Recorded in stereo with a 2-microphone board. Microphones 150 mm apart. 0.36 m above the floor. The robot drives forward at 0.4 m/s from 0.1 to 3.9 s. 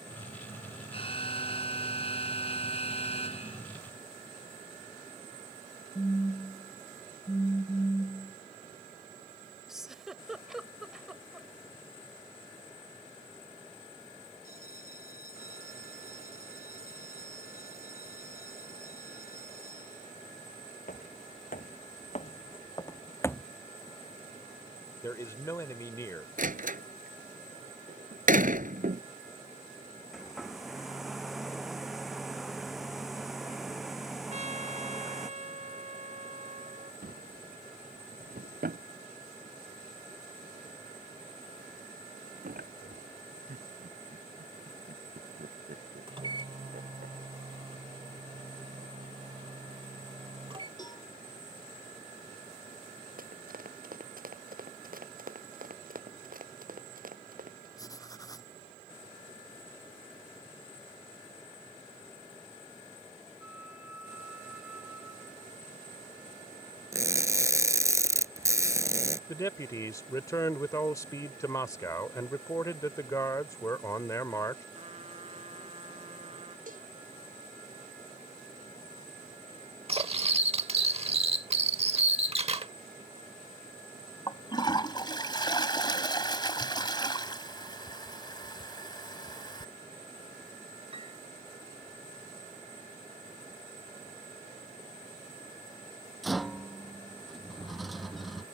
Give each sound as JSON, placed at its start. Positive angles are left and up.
{"t": 0.9, "sound": "an alarm", "side_deg": 40}
{"t": 6.0, "sound": "a phone buzzing", "side_deg": 15}
{"t": 9.7, "sound": "a giggle", "side_deg": -5}
{"t": 14.4, "sound": "a bell", "side_deg": 80}
{"t": 20.9, "sound": "footsteps", "side_deg": 75}
{"t": 25.0, "sound": "a man speaking", "side_deg": 20}
{"t": 26.4, "sound": "a door slam", "side_deg": -65}
{"t": 30.1, "sound": "a hair dryer", "side_deg": 0}
{"t": 34.3, "sound": "a trumpet", "side_deg": -50}
{"t": 37.0, "sound": "a drawer", "side_deg": -80}
{"t": 43.5, "sound": "laughter", "side_deg": -75}
{"t": 46.1, "sound": "a microwave", "side_deg": -35}
{"t": 50.8, "sound": "a cowbell", "side_deg": 30}
{"t": 53.2, "sound": "running footsteps", "side_deg": -75}
{"t": 57.8, "sound": "writing", "side_deg": 25}
{"t": 63.4, "sound": "a flute", "side_deg": -10}
{"t": 66.9, "sound": "crushing", "side_deg": -20}
{"t": 69.3, "sound": "a man speaking", "side_deg": 20}
{"t": 74.7, "sound": "a trumpet", "side_deg": -45}
{"t": 76.7, "sound": "a cowbell", "side_deg": -65}
{"t": 79.9, "sound": "cutlery clinking", "side_deg": -45}
{"t": 84.3, "sound": "a toilet flushing", "side_deg": 30}
{"t": 90.9, "sound": "a piano", "side_deg": -40}
{"t": 96.2, "sound": "a rattle", "side_deg": 0}